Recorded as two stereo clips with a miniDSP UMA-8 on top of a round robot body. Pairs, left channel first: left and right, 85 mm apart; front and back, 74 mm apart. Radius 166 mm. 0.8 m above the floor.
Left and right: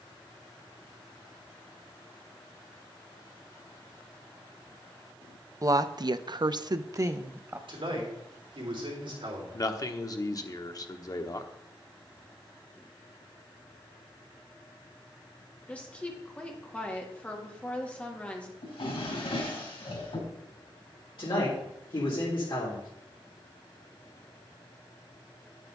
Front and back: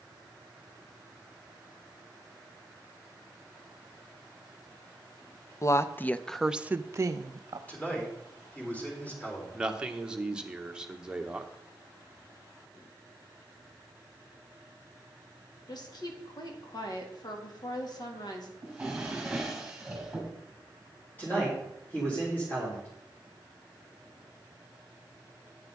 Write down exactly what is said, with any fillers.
Blot the accursed thing. Tonight, he was in his element. Nothing is easier, said Zadok. Just keep quite quiet, for before the sun rises. Tonight, he was in his element.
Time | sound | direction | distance
5.6 | a woman speaking | 45° right | 0.7 m
7.7 | a man speaking | 70° right | 3.5 m
9.5 | a man speaking | 105° left | 1.2 m
15.7 | a woman speaking | 15° left | 2 m
18.6 | a drawer | 100° left | 3.5 m
21.2 | a man speaking | 65° left | 3 m